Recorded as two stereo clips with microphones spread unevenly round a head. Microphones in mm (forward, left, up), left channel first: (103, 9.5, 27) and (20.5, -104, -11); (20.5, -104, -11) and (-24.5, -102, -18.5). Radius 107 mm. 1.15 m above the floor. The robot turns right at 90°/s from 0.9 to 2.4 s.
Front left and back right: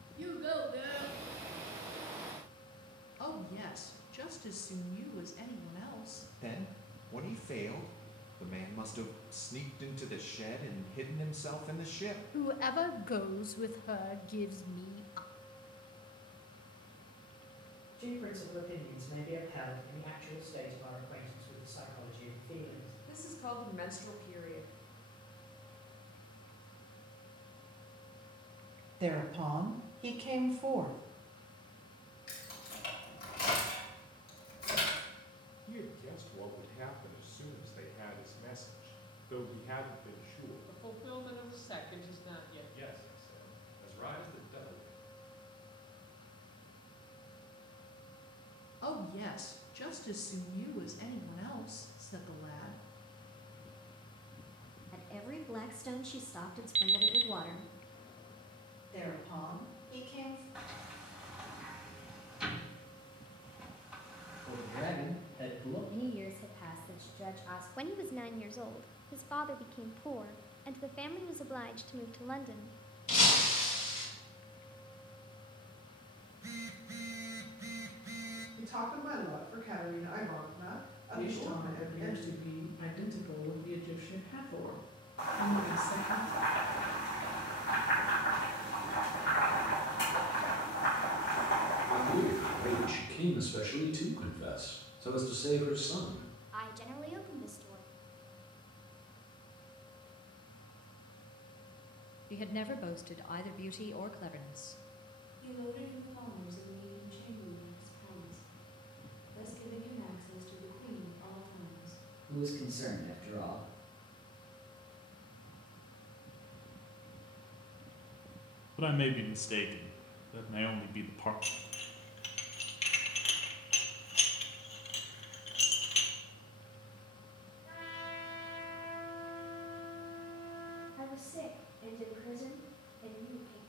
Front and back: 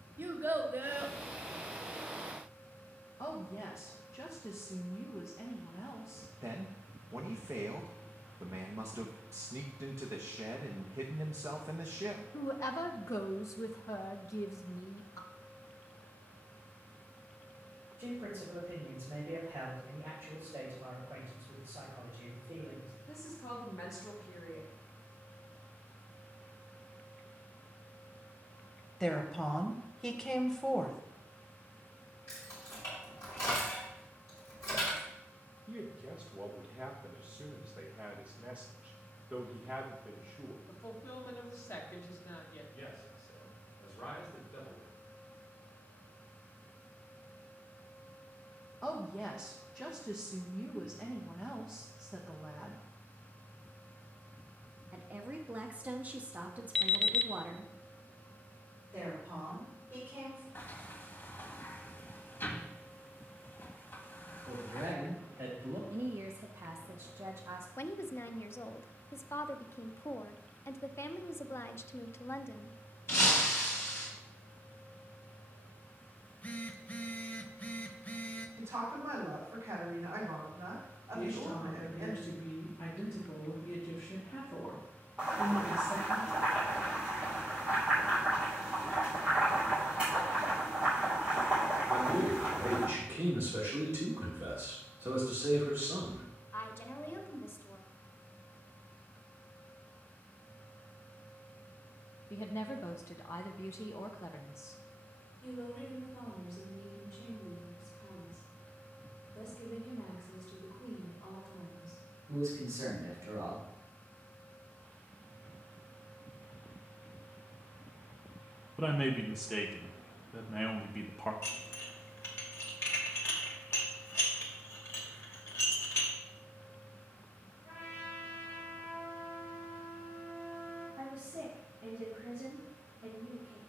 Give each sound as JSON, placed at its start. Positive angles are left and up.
{"t": 0.2, "sound": "a child speaking", "azimuth_deg": -140, "distance_m": 1.5}
{"t": 3.2, "sound": "a woman speaking", "azimuth_deg": 50, "distance_m": 1.0}
{"t": 6.4, "sound": "a man speaking", "azimuth_deg": 115, "distance_m": 0.8}
{"t": 12.3, "sound": "a woman speaking", "azimuth_deg": 30, "distance_m": 0.6}
{"t": 18.0, "sound": "a man speaking", "azimuth_deg": 125, "distance_m": 4.0}
{"t": 23.1, "sound": "a woman speaking", "azimuth_deg": 30, "distance_m": 1.6}
{"t": 29.0, "sound": "a woman speaking", "azimuth_deg": -80, "distance_m": 0.9}
{"t": 32.3, "sound": "keys jangling", "azimuth_deg": 50, "distance_m": 2.5}
{"t": 35.7, "sound": "a man speaking", "azimuth_deg": 105, "distance_m": 1.3}
{"t": 40.7, "sound": "a woman speaking", "azimuth_deg": -10, "distance_m": 1.7}
{"t": 42.7, "sound": "a man speaking", "azimuth_deg": 45, "distance_m": 2.5}
{"t": 48.8, "sound": "a woman speaking", "azimuth_deg": 85, "distance_m": 1.0}
{"t": 54.9, "sound": "a woman speaking", "azimuth_deg": 155, "distance_m": 0.7}
{"t": 56.8, "sound": "an alarm clock", "azimuth_deg": -75, "distance_m": 0.8}
{"t": 58.9, "sound": "a woman speaking", "azimuth_deg": 110, "distance_m": 4.0}
{"t": 60.5, "sound": "a sliding door", "azimuth_deg": -40, "distance_m": 1.6}
{"t": 64.5, "sound": "a man speaking", "azimuth_deg": 130, "distance_m": 2.0}
{"t": 65.9, "sound": "a woman speaking", "azimuth_deg": 145, "distance_m": 0.7}
{"t": 67.8, "sound": "a woman speaking", "azimuth_deg": -35, "distance_m": 0.7}
{"t": 73.1, "sound": "breaking glass", "azimuth_deg": 30, "distance_m": 2.5}
{"t": 76.2, "sound": "a phone buzzing", "azimuth_deg": -60, "distance_m": 1.0}
{"t": 78.6, "sound": "a woman speaking", "azimuth_deg": 160, "distance_m": 3.0}
{"t": 81.1, "sound": "a woman speaking", "azimuth_deg": 55, "distance_m": 1.9}
{"t": 85.2, "sound": "boiling", "azimuth_deg": 95, "distance_m": 3.0}
{"t": 91.9, "sound": "a man speaking", "azimuth_deg": 120, "distance_m": 2.5}
{"t": 96.5, "sound": "a woman speaking", "azimuth_deg": -35, "distance_m": 1.4}
{"t": 102.3, "sound": "a woman speaking", "azimuth_deg": 30, "distance_m": 0.7}
{"t": 105.4, "sound": "a woman speaking", "azimuth_deg": 35, "distance_m": 3.0}
{"t": 112.3, "sound": "a man speaking", "azimuth_deg": 170, "distance_m": 3.0}
{"t": 118.8, "sound": "a man speaking", "azimuth_deg": 90, "distance_m": 0.7}
{"t": 121.4, "sound": "dishes clattering", "azimuth_deg": 20, "distance_m": 1.0}
{"t": 127.7, "sound": "a trumpet", "azimuth_deg": 115, "distance_m": 4.5}
{"t": 131.0, "sound": "a woman speaking", "azimuth_deg": 120, "distance_m": 3.0}